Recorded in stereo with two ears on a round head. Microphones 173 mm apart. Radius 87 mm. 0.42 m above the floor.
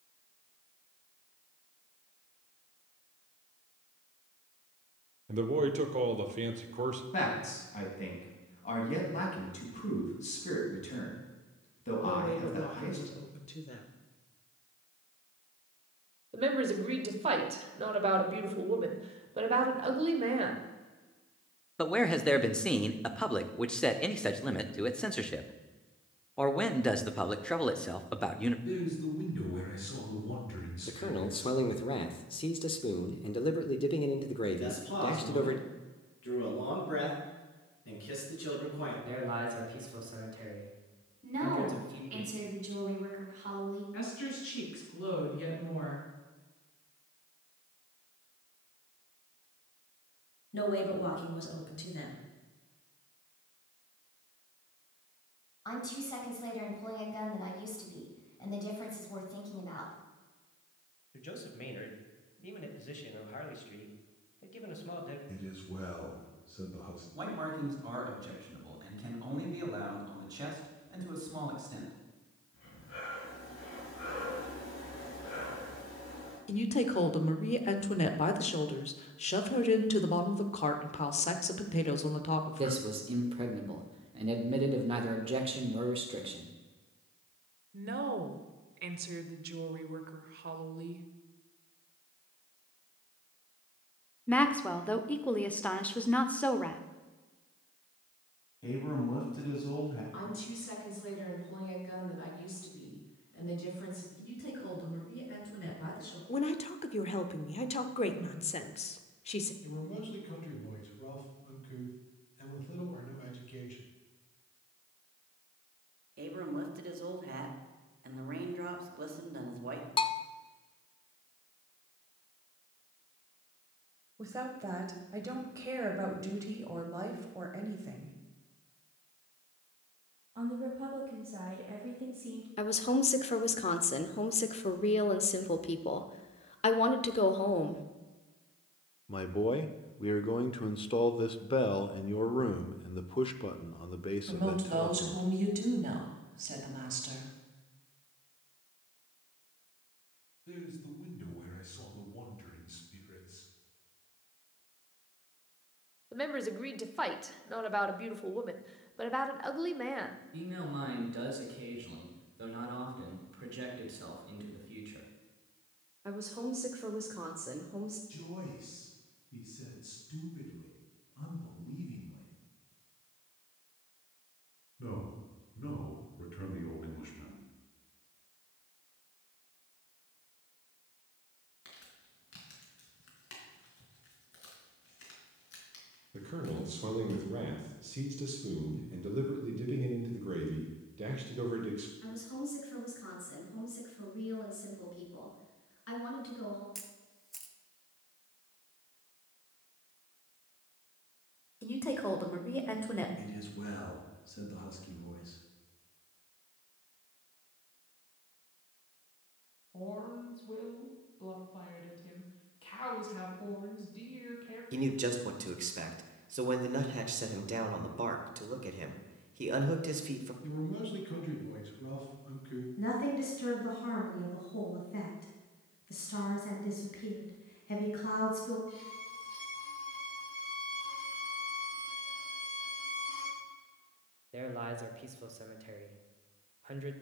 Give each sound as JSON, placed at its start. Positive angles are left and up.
{"t": 5.3, "sound": "a man speaking", "side_deg": -40, "distance_m": 1.2}
{"t": 7.1, "sound": "a man speaking", "side_deg": 40, "distance_m": 4.0}
{"t": 12.0, "sound": "a woman speaking", "side_deg": 35, "distance_m": 1.1}
{"t": 16.3, "sound": "a woman speaking", "side_deg": -30, "distance_m": 1.6}
{"t": 21.8, "sound": "a man speaking", "side_deg": 5, "distance_m": 0.8}
{"t": 28.6, "sound": "a man speaking", "side_deg": 65, "distance_m": 6.0}
{"t": 30.9, "sound": "a man speaking", "side_deg": 25, "distance_m": 1.1}
{"t": 34.6, "sound": "a man speaking", "side_deg": 70, "distance_m": 6.5}
{"t": 39.0, "sound": "a man speaking", "side_deg": -25, "distance_m": 3.5}
{"t": 41.2, "sound": "a woman speaking", "side_deg": -40, "distance_m": 3.0}
{"t": 43.9, "sound": "a woman speaking", "side_deg": 80, "distance_m": 7.0}
{"t": 50.5, "sound": "a woman speaking", "side_deg": 60, "distance_m": 3.5}
{"t": 55.6, "sound": "a woman speaking", "side_deg": 20, "distance_m": 4.0}
{"t": 61.1, "sound": "a man speaking", "side_deg": 40, "distance_m": 2.5}
{"t": 65.3, "sound": "a man speaking", "side_deg": 20, "distance_m": 2.5}
{"t": 67.1, "sound": "a man speaking", "side_deg": -20, "distance_m": 4.0}
{"t": 72.5, "sound": "breathing", "side_deg": 70, "distance_m": 7.0}
{"t": 76.5, "sound": "a woman speaking", "side_deg": 35, "distance_m": 1.1}
{"t": 82.6, "sound": "a man speaking", "side_deg": -30, "distance_m": 1.5}
{"t": 87.7, "sound": "a woman speaking", "side_deg": -55, "distance_m": 1.4}
{"t": 94.3, "sound": "a woman speaking", "side_deg": 5, "distance_m": 0.9}
{"t": 98.6, "sound": "a man speaking", "side_deg": 25, "distance_m": 2.5}
{"t": 100.1, "sound": "a woman speaking", "side_deg": 75, "distance_m": 7.0}
{"t": 104.2, "sound": "a woman speaking", "side_deg": 60, "distance_m": 6.0}
{"t": 106.3, "sound": "a woman speaking", "side_deg": 35, "distance_m": 1.0}
{"t": 109.6, "sound": "a man speaking", "side_deg": 40, "distance_m": 3.5}
{"t": 116.2, "sound": "a man speaking", "side_deg": -50, "distance_m": 2.0}
{"t": 120.0, "sound": "a bell", "side_deg": 25, "distance_m": 0.7}
{"t": 124.2, "sound": "a woman speaking", "side_deg": -15, "distance_m": 2.5}
{"t": 130.3, "sound": "a woman speaking", "side_deg": -30, "distance_m": 2.5}
{"t": 132.6, "sound": "a woman speaking", "side_deg": 35, "distance_m": 0.8}
{"t": 139.1, "sound": "a man speaking", "side_deg": 30, "distance_m": 0.8}
{"t": 144.3, "sound": "a woman speaking", "side_deg": -40, "distance_m": 3.0}
{"t": 150.5, "sound": "a man speaking", "side_deg": 40, "distance_m": 3.0}
{"t": 156.1, "sound": "a woman speaking", "side_deg": 0, "distance_m": 1.0}
{"t": 160.3, "sound": "a man speaking", "side_deg": -60, "distance_m": 2.0}
{"t": 166.1, "sound": "a woman speaking", "side_deg": -15, "distance_m": 1.2}
{"t": 168.1, "sound": "a man speaking", "side_deg": 75, "distance_m": 7.0}
{"t": 174.8, "sound": "a man speaking", "side_deg": 60, "distance_m": 4.5}
{"t": 181.7, "sound": "crumpling", "side_deg": 65, "distance_m": 4.0}
{"t": 186.1, "sound": "a man speaking", "side_deg": -35, "distance_m": 1.8}
{"t": 192.0, "sound": "a woman speaking", "side_deg": 80, "distance_m": 6.0}
{"t": 196.8, "sound": "a camera shutter", "side_deg": 0, "distance_m": 1.8}
{"t": 201.6, "sound": "a woman speaking", "side_deg": 10, "distance_m": 1.9}
{"t": 203.2, "sound": "a man speaking", "side_deg": 50, "distance_m": 3.5}
{"t": 209.7, "sound": "a woman speaking", "side_deg": 30, "distance_m": 3.0}
{"t": 214.7, "sound": "a man speaking", "side_deg": -40, "distance_m": 1.7}
{"t": 220.4, "sound": "a man speaking", "side_deg": 65, "distance_m": 5.0}
{"t": 222.8, "sound": "a woman speaking", "side_deg": 50, "distance_m": 3.0}
{"t": 228.7, "sound": "a violin", "side_deg": 40, "distance_m": 3.0}
{"t": 234.3, "sound": "a man speaking", "side_deg": -35, "distance_m": 1.6}